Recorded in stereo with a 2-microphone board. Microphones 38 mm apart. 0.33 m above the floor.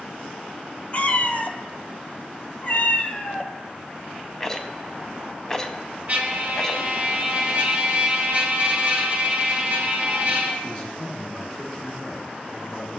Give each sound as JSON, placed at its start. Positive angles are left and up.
{"t": 0.9, "sound": "a cat meowing", "side_deg": 40, "distance_m": 0.6}
{"t": 4.4, "sound": "a rattle", "side_deg": 15, "distance_m": 0.5}
{"t": 6.1, "sound": "a trumpet", "side_deg": -40, "distance_m": 1.5}
{"t": 10.6, "sound": "a man speaking", "side_deg": 45, "distance_m": 2.5}